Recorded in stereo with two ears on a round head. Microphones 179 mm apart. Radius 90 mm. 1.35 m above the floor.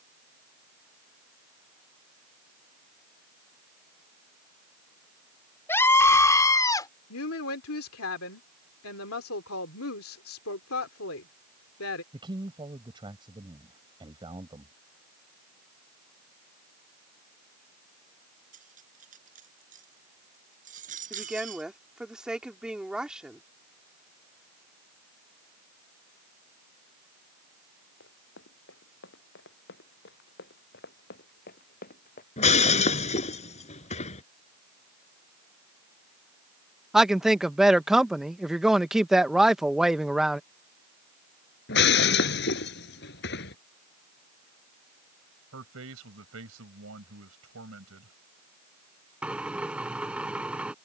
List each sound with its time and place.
5.7 s a scream: 10° left (ahead or behind); by 6.9 s 20° left (ahead or behind)
7.1 s a woman speaking: 80° left
12.1 s a man speaking: 25° right (ahead or behind)
18.5 s cutlery clinking: 45° right (ahead or behind)
21.1 s a woman speaking: 5° right (ahead or behind)
28.0 s running footsteps: 70° left (ahead or behind); by 32.3 s 45° left (ahead or behind)
32.4 s breaking glass: 35° left (ahead or behind)
36.9 s a man speaking: 5° right (ahead or behind)
41.7 s breaking glass: 60° left (ahead or behind)
45.5 s a man speaking: 85° right
49.2 s a drill: 5° right (ahead or behind)